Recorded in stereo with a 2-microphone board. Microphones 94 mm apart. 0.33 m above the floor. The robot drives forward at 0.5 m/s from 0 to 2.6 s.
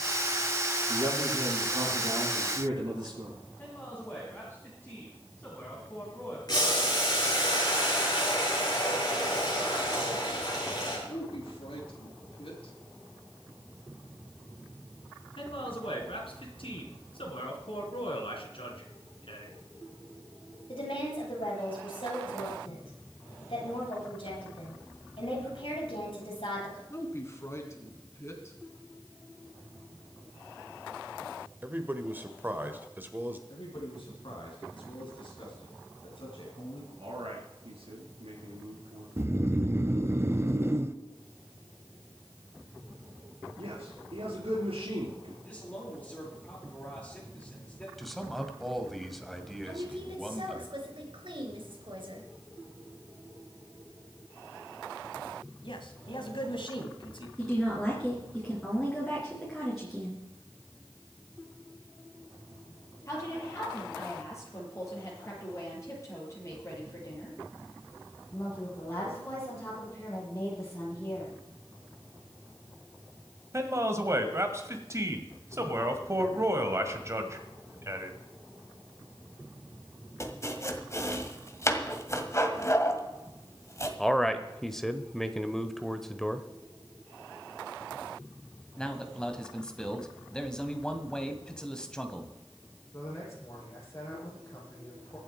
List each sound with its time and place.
0.9 s a man speaking: 55° right (ahead or behind), 7 m; by 3.4 s 50° right (ahead or behind), 7.5 m
3.6 s a man speaking: 20° left (ahead or behind), 3.5 m
6.5 s boiling: 45° left (ahead or behind), 6.5 m
11.1 s a woman speaking: 70° left (ahead or behind), 6 m
15.4 s a man speaking: 70° left (ahead or behind), 3.5 m
20.7 s a woman speaking: 65° left (ahead or behind), 8.5 m
26.9 s a woman speaking: 30° left (ahead or behind), 3 m
31.6 s a man speaking: 20° right (ahead or behind), 1.3 m
33.5 s a man speaking: 60° left (ahead or behind), 3.5 m
37.0 s a man speaking: 75° right (ahead or behind), 5 m
39.2 s snoring: 25° right (ahead or behind), 0.6 m
43.6 s a man speaking: 80° right, 5 m
45.4 s a man speaking: 15° left (ahead or behind), 7.5 m
48.0 s a man speaking: centre (ahead or behind), 2 m
49.7 s a woman speaking: 60° right (ahead or behind), 4 m
55.6 s a man speaking: 60° left (ahead or behind), 2.5 m
57.4 s a woman speaking: 5° left (ahead or behind), 3.5 m
63.1 s a woman speaking: 30° left (ahead or behind), 7 m
68.3 s a woman speaking: 30° left (ahead or behind), 9.5 m
73.5 s a man speaking: 30° right (ahead or behind), 1.6 m
80.2 s chopping: 30° left (ahead or behind), 1.6 m
84.0 s a man speaking: 5° left (ahead or behind), 1.0 m
88.8 s a man speaking: 5° left (ahead or behind), 1.6 m
92.9 s a man speaking: 30° left (ahead or behind), 8.5 m